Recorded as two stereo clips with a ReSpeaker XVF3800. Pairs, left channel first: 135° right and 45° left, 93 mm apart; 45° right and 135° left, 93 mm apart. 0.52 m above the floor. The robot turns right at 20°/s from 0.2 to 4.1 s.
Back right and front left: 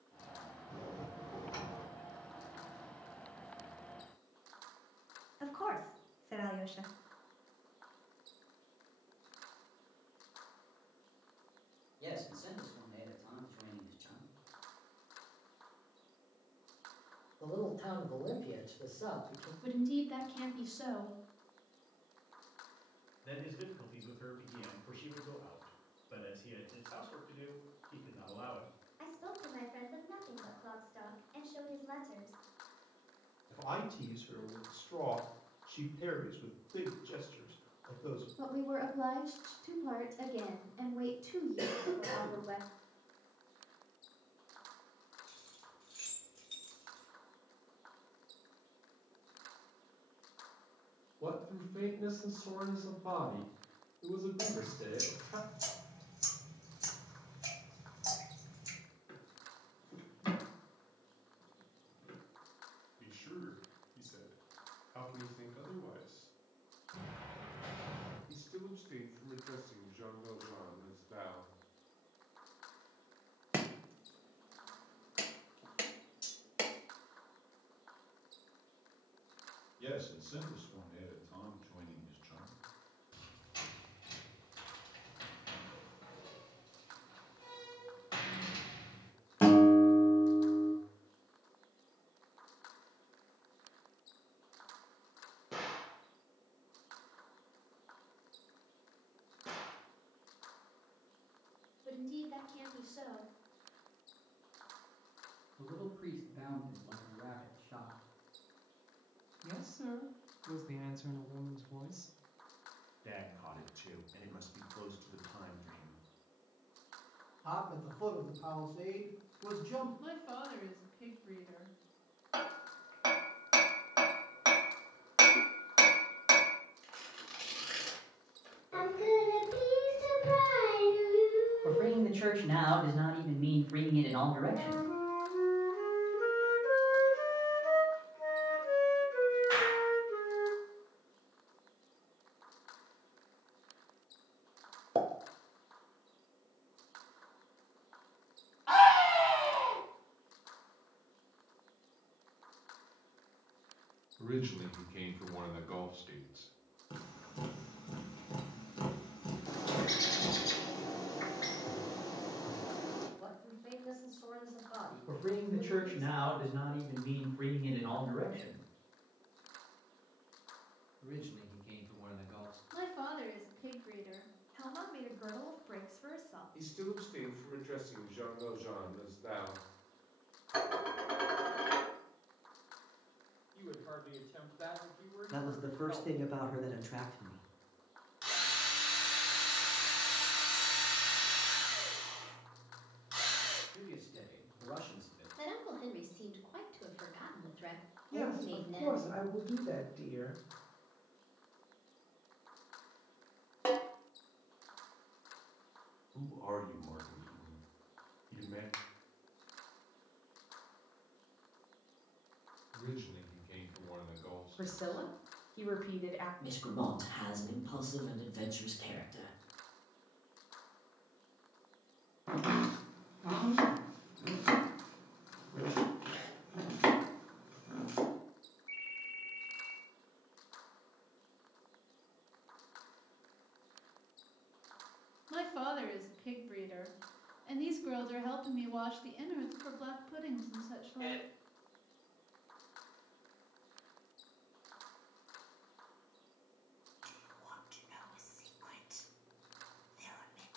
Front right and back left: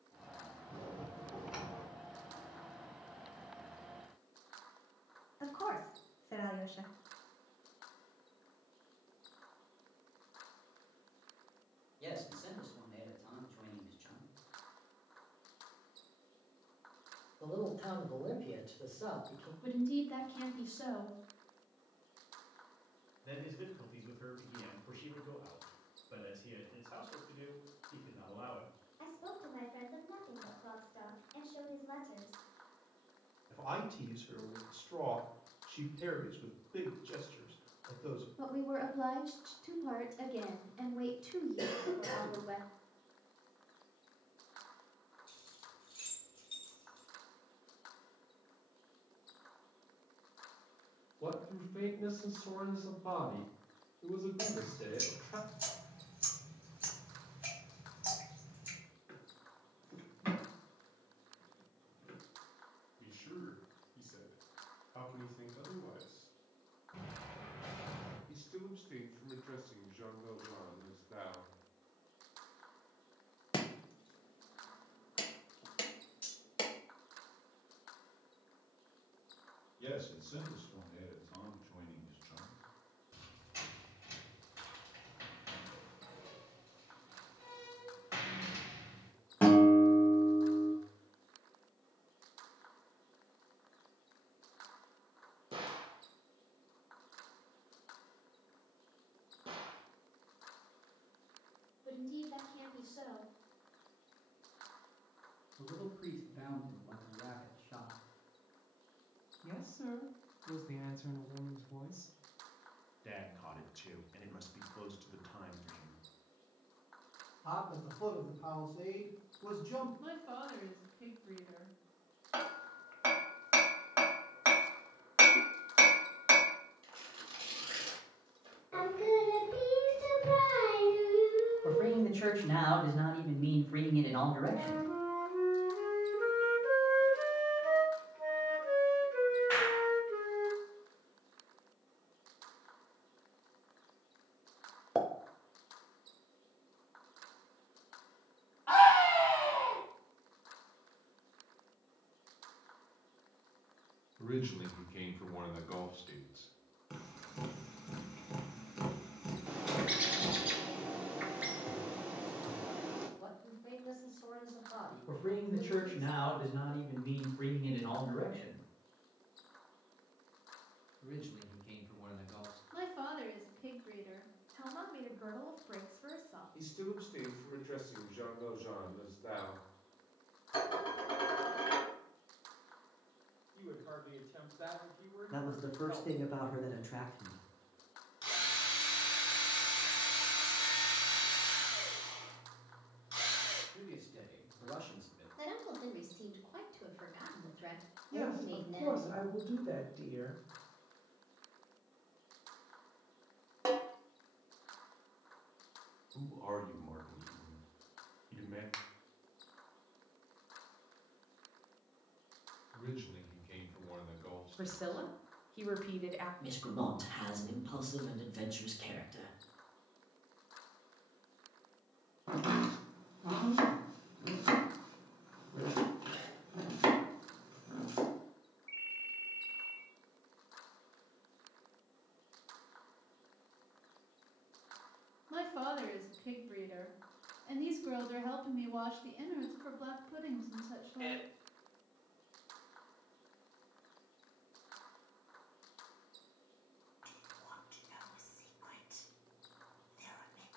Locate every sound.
0.7 s a bell: 165° right, 1.5 m; by 1.9 s 140° right, 1.5 m
5.4 s a woman speaking: 45° right, 0.7 m
12.0 s a man speaking: 40° left, 1.3 m
17.4 s a man speaking: 135° right, 1.7 m
19.6 s a woman speaking: 40° right, 0.8 m
23.2 s a man speaking: 160° left, 1.6 m
29.0 s a woman speaking: 35° right, 1.5 m
33.5 s a man speaking: 145° right, 1.3 m
38.4 s a woman speaking: 60° left, 1.0 m
41.6 s a cough: 25° right, 1.2 m
45.3 s keys jangling: 50° right, 1.5 m
51.2 s a man speaking: 10° left, 1.4 m
54.4 s dripping: 70° left, 1.2 m
59.1 s a drawer: 165° right, 1.3 m
63.0 s a man speaking: 50° right, 1.6 m
66.9 s an explosion: 15° right, 1.5 m
68.3 s a man speaking: 70° left, 0.8 m
73.5 s chopping: 20° right, 0.5 m
76.2 s cutlery clinking: 115° right, 1.0 m
79.8 s a man speaking: 25° right, 1.3 m
83.1 s a squeak: 165° right, 1.2 m
89.4 s a guitar: 95° right, 0.6 m
95.5 s a gunshot: 135° left, 0.5 m
101.8 s a woman speaking: 35° right, 1.6 m
105.6 s a man speaking: 15° left, 1.0 m
109.4 s a woman speaking: 30° right, 0.6 m
113.0 s a man speaking: 45° left, 0.7 m
117.4 s a man speaking: 25° right, 1.1 m
120.0 s a woman speaking: 160° left, 0.7 m
122.3 s hammering: 75° left, 0.6 m
126.8 s tearing paper: 135° left, 0.9 m
128.7 s singing: 100° right, 1.3 m
131.6 s a man speaking: 25° right, 1.5 m
134.5 s a flute: 160° right, 0.8 m
139.5 s a clap: 20° left, 1.3 m
144.9 s a pop: 55° left, 0.6 m
148.7 s a scream: 55° right, 0.9 m
154.2 s a man speaking: 5° right, 0.8 m
156.9 s tapping: 135° right, 0.8 m
159.5 s a bird: 160° right, 0.5 m
163.2 s a man speaking: 45° right, 1.8 m
165.1 s a man speaking: 15° right, 1.0 m
171.0 s a man speaking: 20° left, 0.9 m
172.7 s a woman speaking: 75° left, 0.9 m
174.5 s a woman speaking: 145° left, 0.7 m
176.5 s a man speaking: 45° right, 1.5 m
180.5 s dishes clattering: 35° right, 1.6 m
183.5 s a woman speaking: 160° left, 1.3 m
185.3 s a man speaking: 40° right, 0.7 m
188.2 s a drill: 40° right, 1.8 m
193.7 s a man speaking: straight behind, 1.3 m
195.4 s a woman speaking: 165° left, 1.3 m
198.1 s a woman speaking: 175° left, 1.0 m
203.7 s a snare drum: 170° left, 0.7 m
206.1 s a man speaking: 150° right, 1.4 m
208.7 s a finger snap: 120° right, 0.5 m
212.7 s a man speaking: 140° right, 1.5 m
214.6 s a woman speaking: 140° right, 0.7 m
216.4 s a man speaking: 140° right, 1.1 m
222.3 s chopping: 115° left, 1.0 m
228.7 s a ringtone: 95° right, 0.9 m
235.3 s a woman speaking: 130° left, 0.7 m
241.0 s a man speaking: 120° right, 1.2 m
247.0 s whispering: 30° right, 0.7 m